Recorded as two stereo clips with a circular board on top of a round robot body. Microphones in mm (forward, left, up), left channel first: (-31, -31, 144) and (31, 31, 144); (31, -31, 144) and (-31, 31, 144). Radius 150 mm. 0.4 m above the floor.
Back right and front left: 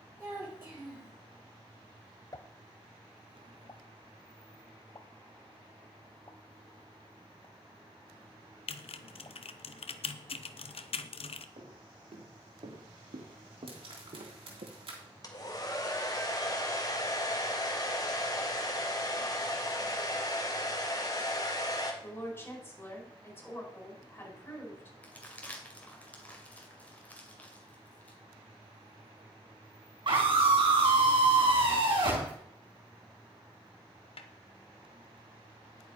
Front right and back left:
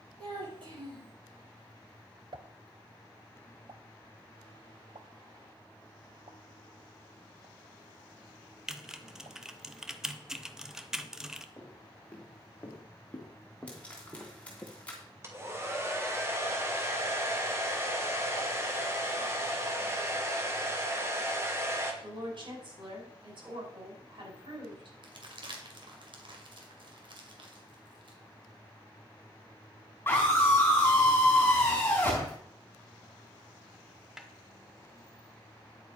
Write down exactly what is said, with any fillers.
The Lord Chancellor, its oracle, had approved.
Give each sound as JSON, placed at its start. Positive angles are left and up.
{"t": 0.2, "sound": "a child speaking", "azimuth_deg": 110, "distance_m": 7.5}
{"t": 2.3, "sound": "a pop", "azimuth_deg": 175, "distance_m": 0.7}
{"t": 8.7, "sound": "typing on a keyboard", "azimuth_deg": -140, "distance_m": 0.6}
{"t": 11.6, "sound": "footsteps", "azimuth_deg": 30, "distance_m": 3.5}
{"t": 13.7, "sound": "frying", "azimuth_deg": 30, "distance_m": 3.0}
{"t": 15.2, "sound": "a hair dryer", "azimuth_deg": -170, "distance_m": 2.0}
{"t": 22.0, "sound": "a woman speaking", "azimuth_deg": 155, "distance_m": 5.0}
{"t": 25.0, "sound": "crumpling", "azimuth_deg": 150, "distance_m": 2.5}
{"t": 30.1, "sound": "a scream", "azimuth_deg": 20, "distance_m": 4.0}
{"t": 34.2, "sound": "a snare drum", "azimuth_deg": -140, "distance_m": 0.8}